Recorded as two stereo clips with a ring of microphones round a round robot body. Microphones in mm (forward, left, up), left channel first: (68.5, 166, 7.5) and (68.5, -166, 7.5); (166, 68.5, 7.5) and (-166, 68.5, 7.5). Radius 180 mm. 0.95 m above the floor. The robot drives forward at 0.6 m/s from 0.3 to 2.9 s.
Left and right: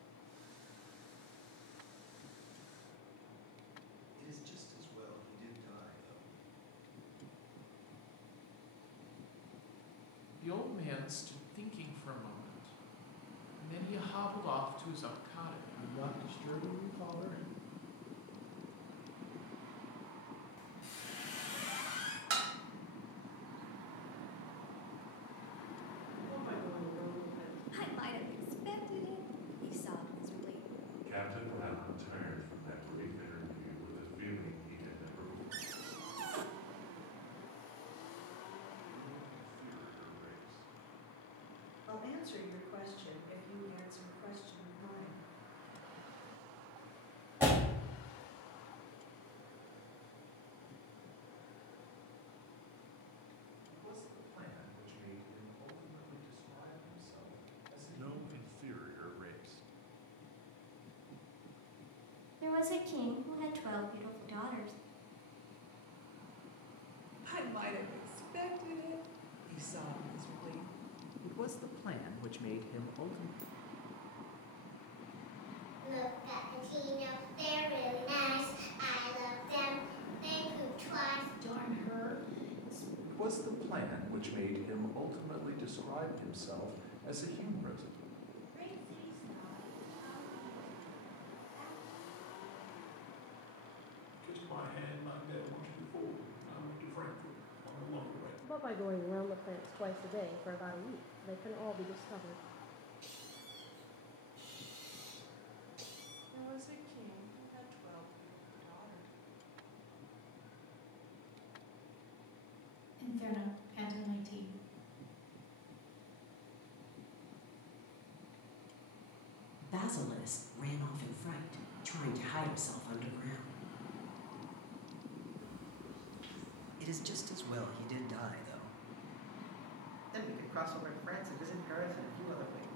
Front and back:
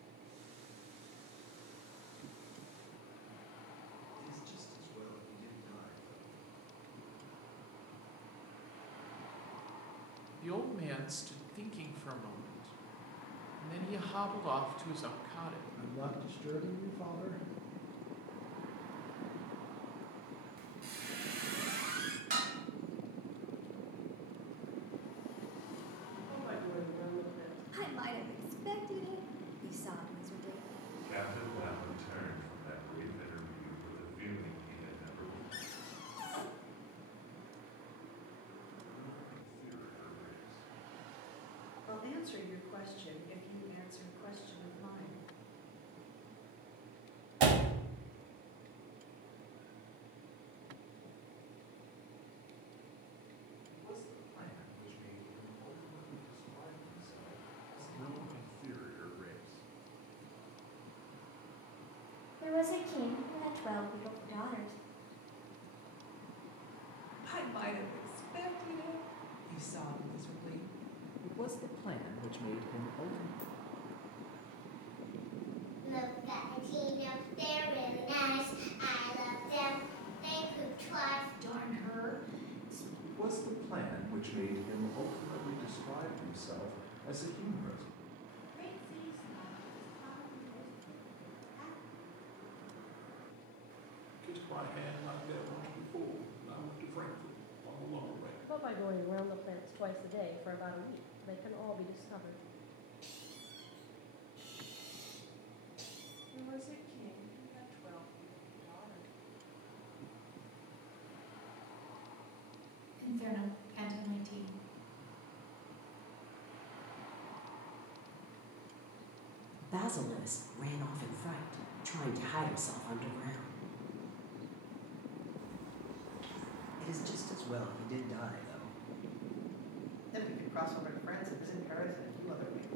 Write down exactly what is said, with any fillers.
It is just as well he didn't die. The old man stood thinking for a moment, and then he hobbled off to his own cottage. I'm not disturbing you, Father. I'll answer your question if you answer a question of mine. What's the plan which made him ultimately describe himself as no inferior race? There was a king who had twelve beautiful daughters. I might have expected it, he sobbed miserably. It was the plan which made him ultimately. Look at the Tino, they're really nice. I love them. They poop twice. Darn her. It was the plan which made him ultimately describe himself as a humorist. Kiss my hand like that once before. I went to Frankfurt on the lumber way. But by going around the plants twice a day for about a week, they can all be discovered. There was a king who had twelve beautiful daughters. Inferno, Canto nineteen. Basilisk ran off in fright, trying to hide himself underground. It is just as well he did die, though. Then we could cross over to France and visit Paris and a few other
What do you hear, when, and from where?
4.2 s a man speaking: 80° right, 3 m
10.4 s a woman speaking: 90° left, 1.1 m
15.8 s a man speaking: 80° left, 1.0 m
20.6 s a squeak: 145° left, 0.8 m
22.3 s dishes clattering: 110° right, 0.9 m
26.2 s a woman speaking: 160° right, 3 m
27.7 s a woman speaking: 100° left, 1.1 m
31.1 s a man speaking: 130° right, 4 m
35.5 s a cupboard door: 40° right, 0.5 m
38.9 s a man speaking: 75° right, 2.0 m
41.9 s a woman speaking: 70° left, 1.9 m
47.4 s a door slam: 175° right, 1.3 m
53.7 s a man speaking: 85° right, 3.5 m
58.0 s a man speaking: 100° right, 0.6 m
62.4 s a woman speaking: 80° right, 1.3 m
67.2 s a woman speaking: 25° right, 1.3 m
71.2 s a man speaking: 70° left, 0.5 m
73.4 s a ringtone: 70° right, 3 m
75.8 s singing: 70° right, 3.5 m
81.3 s a woman speaking: 150° left, 3 m
83.0 s a man speaking: 95° right, 1.3 m
88.4 s a woman speaking: 60° right, 4 m
94.1 s a man speaking: 120° left, 2 m
98.4 s a woman speaking: 5° left, 0.6 m
103.0 s a squeak: 105° right, 4 m
106.3 s a woman speaking: 90° right, 1.4 m
113.0 s a woman speaking: 135° left, 3 m
119.6 s a woman speaking: 100° left, 1.4 m
125.4 s a bird: 145° right, 3 m
126.8 s a man speaking: 100° right, 0.7 m
130.1 s a man speaking: 40° right, 1.2 m